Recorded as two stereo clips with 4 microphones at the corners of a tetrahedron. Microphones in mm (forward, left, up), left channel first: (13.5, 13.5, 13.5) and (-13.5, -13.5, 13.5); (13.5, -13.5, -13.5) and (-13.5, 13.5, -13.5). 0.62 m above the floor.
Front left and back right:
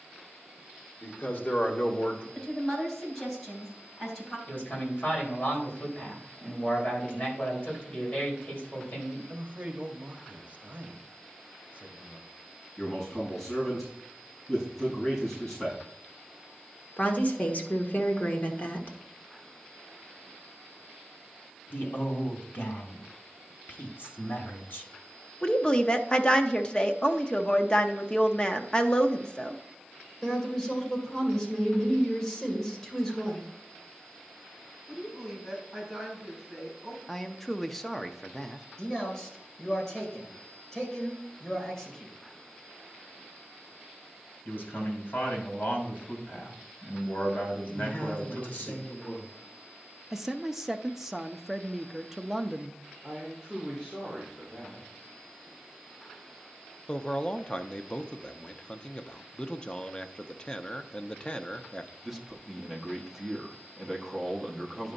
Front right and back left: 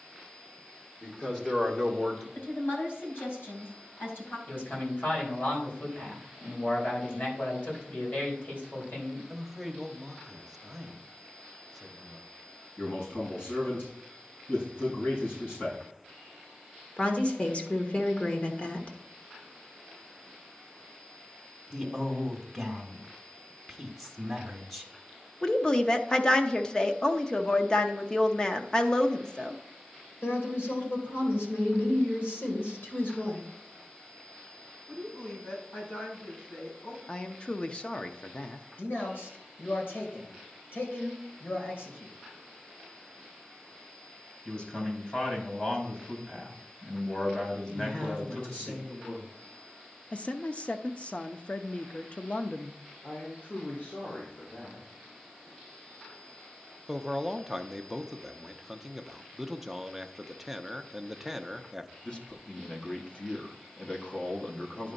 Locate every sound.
1.0 s a man speaking: 5° left, 1.9 m; by 2.2 s 40° left, 1.6 m
2.4 s a woman speaking: 35° right, 4 m
4.5 s a man speaking: 10° right, 3.5 m
9.3 s a man speaking: 140° right, 1.1 m
12.8 s a man speaking: 40° right, 5 m
17.0 s a woman speaking: 5° left, 1.4 m
21.7 s a man speaking: 45° left, 1.6 m
25.4 s a woman speaking: 5° left, 0.7 m
30.2 s a woman speaking: 35° right, 2.5 m
34.9 s a woman speaking: 45° right, 4 m
37.1 s a man speaking: 30° right, 0.6 m
38.8 s a man speaking: 30° right, 3 m
44.5 s a man speaking: 15° left, 3 m
47.7 s a man speaking: 5° right, 1.8 m
50.1 s a woman speaking: 60° right, 0.6 m
53.0 s a man speaking: 35° right, 2.5 m
56.9 s a man speaking: 65° left, 0.5 m
62.0 s a man speaking: 55° right, 1.2 m